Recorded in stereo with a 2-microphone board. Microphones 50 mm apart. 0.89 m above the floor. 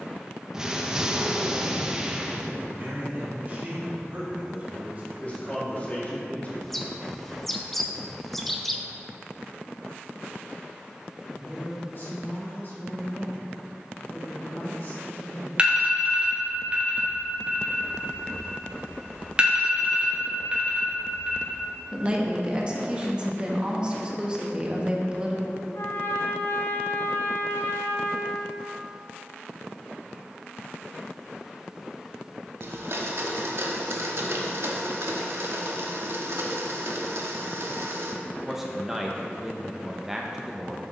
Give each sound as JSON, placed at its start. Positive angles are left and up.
{"t": 0.5, "sound": "an explosion", "side_deg": -10, "distance_m": 0.6}
{"t": 2.6, "sound": "a man speaking", "side_deg": -35, "distance_m": 1.6}
{"t": 5.2, "sound": "a man speaking", "side_deg": 35, "distance_m": 2.0}
{"t": 6.6, "sound": "a bird", "side_deg": 5, "distance_m": 0.5}
{"t": 11.3, "sound": "a woman speaking", "side_deg": 45, "distance_m": 2.5}
{"t": 15.6, "sound": "an alarm", "side_deg": -20, "distance_m": 1.5}
{"t": 21.9, "sound": "a woman speaking", "side_deg": -20, "distance_m": 1.1}
{"t": 25.8, "sound": "a trumpet", "side_deg": 60, "distance_m": 0.9}
{"t": 32.6, "sound": "a blender", "side_deg": -60, "distance_m": 0.9}
{"t": 38.2, "sound": "a man speaking", "side_deg": -5, "distance_m": 0.5}